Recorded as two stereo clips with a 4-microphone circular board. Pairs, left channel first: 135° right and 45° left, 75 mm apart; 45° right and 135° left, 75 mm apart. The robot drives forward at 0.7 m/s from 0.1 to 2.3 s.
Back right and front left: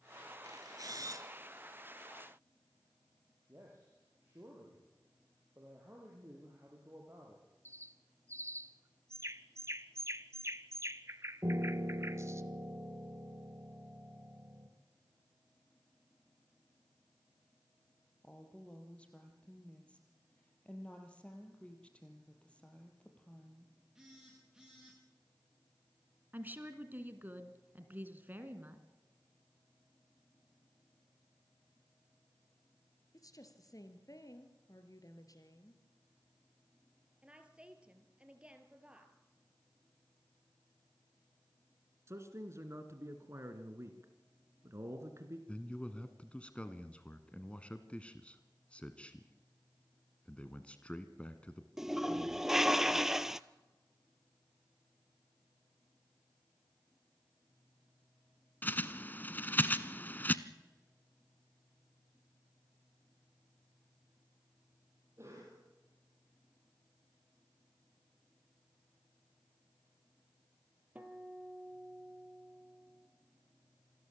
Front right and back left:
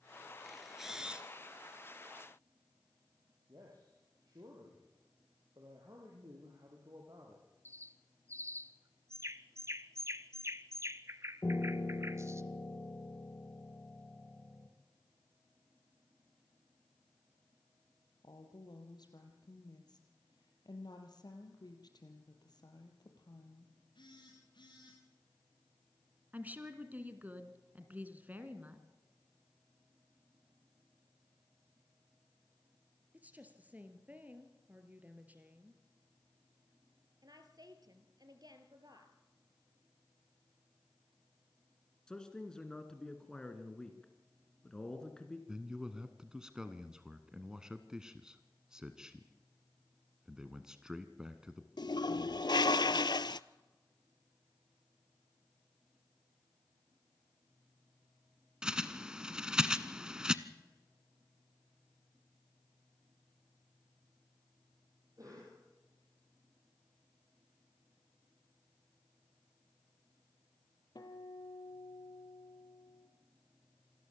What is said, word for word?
Yes, surely, but I hardly knew how to go about it. All below was wrapped in mist, and not a sound reached him but the sigh of the pine. I'm sure it would do you good and please us very much. It's just the same thing, argued Emma Jane. And I saved him and again forgot. Such things are not to be acquired in a week, but all that could be... Then you will have to do scullion's work and wash up dishes, said she. And they went straight back to the...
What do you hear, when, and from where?
0.4 s a camera shutter: 45° left, 1.8 m; by 1.2 s 60° left, 1.6 m
3.5 s a man speaking: 105° left, 4.5 m
7.7 s a bird: 90° left, 0.8 m
11.4 s a piano: 5° left, 2.5 m
18.2 s a woman speaking: 60° right, 3.5 m
23.9 s a phone buzzing: 40° right, 8 m
26.3 s a woman speaking: 85° left, 1.9 m
33.1 s a woman speaking: 160° right, 2.5 m
37.2 s a woman speaking: 120° left, 2.5 m
42.1 s a man speaking: 30° left, 1.9 m
45.5 s a man speaking: 165° right, 1.0 m
51.8 s a toilet flushing: 40° right, 0.5 m
58.6 s a bird: 155° right, 0.7 m
65.2 s a cough: 100° left, 4.5 m
71.0 s a guitar: 25° right, 3 m